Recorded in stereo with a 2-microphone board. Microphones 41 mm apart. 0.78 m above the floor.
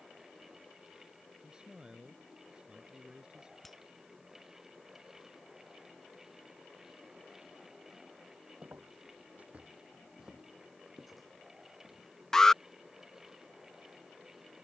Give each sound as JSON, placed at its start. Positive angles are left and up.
{"t": 1.4, "sound": "a man speaking", "side_deg": -20}
{"t": 3.6, "sound": "a finger snap", "side_deg": 5}
{"t": 8.6, "sound": "footsteps", "side_deg": -55}
{"t": 12.3, "sound": "an alarm", "side_deg": 15}